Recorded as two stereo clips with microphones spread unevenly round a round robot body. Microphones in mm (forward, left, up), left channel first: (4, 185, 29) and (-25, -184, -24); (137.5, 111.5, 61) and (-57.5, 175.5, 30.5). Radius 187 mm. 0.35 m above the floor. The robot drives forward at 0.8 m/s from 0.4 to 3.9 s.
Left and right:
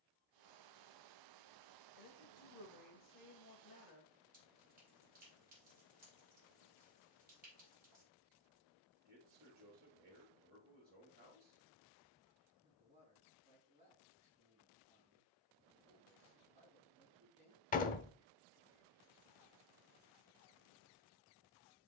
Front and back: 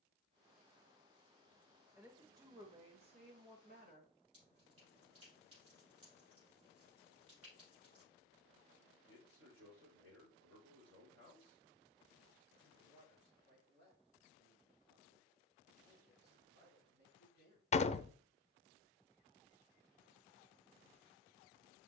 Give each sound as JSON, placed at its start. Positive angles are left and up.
{"t": 2.0, "sound": "a woman speaking", "azimuth_deg": 80, "distance_m": 1.6}
{"t": 4.3, "sound": "dripping", "azimuth_deg": -165, "distance_m": 4.0}
{"t": 9.1, "sound": "a man speaking", "azimuth_deg": -160, "distance_m": 4.5}
{"t": 12.6, "sound": "a man speaking", "azimuth_deg": -165, "distance_m": 4.0}
{"t": 17.7, "sound": "a door slam", "azimuth_deg": 25, "distance_m": 0.5}